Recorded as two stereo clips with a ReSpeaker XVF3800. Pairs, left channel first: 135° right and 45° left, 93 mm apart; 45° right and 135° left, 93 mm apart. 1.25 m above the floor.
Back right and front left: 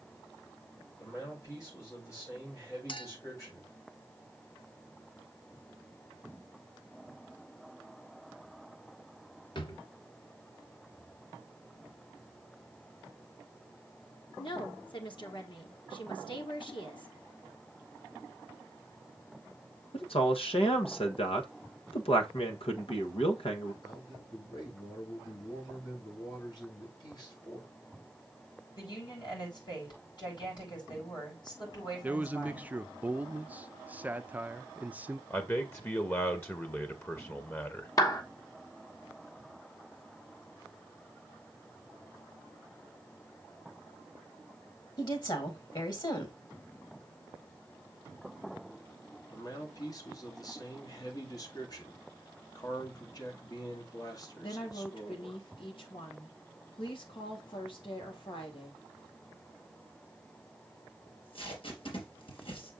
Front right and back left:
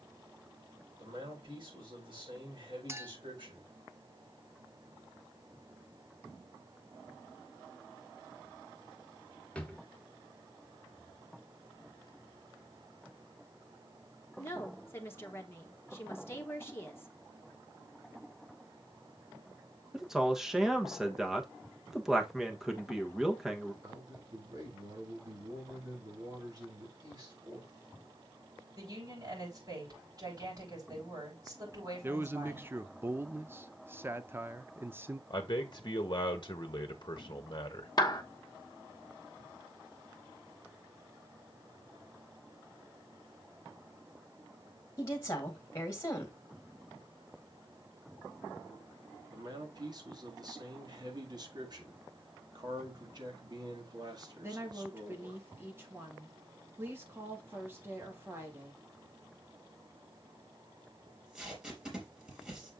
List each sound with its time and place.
1.0 s a man speaking: 170° left, 5.5 m
2.9 s a clink: 160° right, 1.0 m
9.6 s a drawer: 120° right, 1.3 m
14.4 s a woman speaking: 105° right, 1.5 m
19.9 s a man speaking: 140° right, 1.3 m
23.8 s a man speaking: 175° right, 5 m
28.8 s a woman speaking: 175° right, 6.5 m
32.0 s a man speaking: 100° left, 0.6 m
35.3 s a man speaking: 75° right, 1.1 m
38.0 s a clap: 85° right, 1.0 m
45.0 s a woman speaking: 105° right, 2.5 m
49.3 s a man speaking: straight behind, 2.0 m
54.4 s a woman speaking: 160° right, 2.5 m
61.1 s tape being pulled: 140° right, 3.5 m